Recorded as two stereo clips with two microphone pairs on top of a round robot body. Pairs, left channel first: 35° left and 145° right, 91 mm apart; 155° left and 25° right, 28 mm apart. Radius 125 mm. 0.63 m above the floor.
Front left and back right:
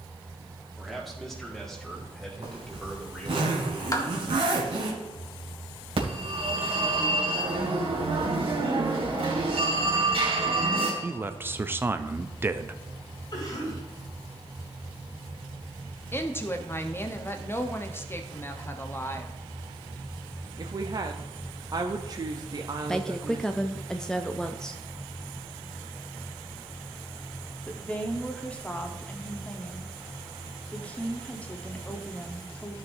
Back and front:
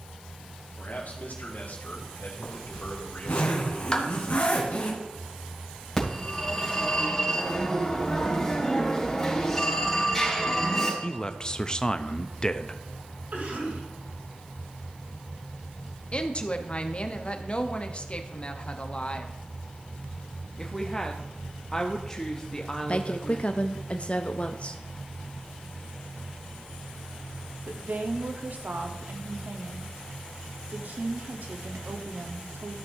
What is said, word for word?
Perhaps Mister Nestor had hinted to her the real truth. He left Sir Simon dead. Into it, my men, and let no one escape from that hut alive. If we had, I would choose the island. Bake in a quick oven and serve at once. But vain were her sobs and complaining. The king had taken opium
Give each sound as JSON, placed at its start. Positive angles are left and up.
{"t": 0.8, "sound": "a man speaking", "azimuth_deg": 135, "distance_m": 1.8}
{"t": 2.4, "sound": "a zipper", "azimuth_deg": 180, "distance_m": 1.8}
{"t": 3.9, "sound": "a clap", "azimuth_deg": 90, "distance_m": 1.4}
{"t": 6.0, "sound": "a phone ringing", "azimuth_deg": -130, "distance_m": 2.5}
{"t": 11.0, "sound": "a man speaking", "azimuth_deg": -160, "distance_m": 0.6}
{"t": 13.3, "sound": "a cough", "azimuth_deg": -10, "distance_m": 3.5}
{"t": 16.1, "sound": "a woman speaking", "azimuth_deg": 105, "distance_m": 1.0}
{"t": 20.6, "sound": "a woman speaking", "azimuth_deg": -135, "distance_m": 0.8}
{"t": 22.9, "sound": "a woman speaking", "azimuth_deg": 130, "distance_m": 0.7}
{"t": 27.7, "sound": "a woman speaking", "azimuth_deg": -40, "distance_m": 1.3}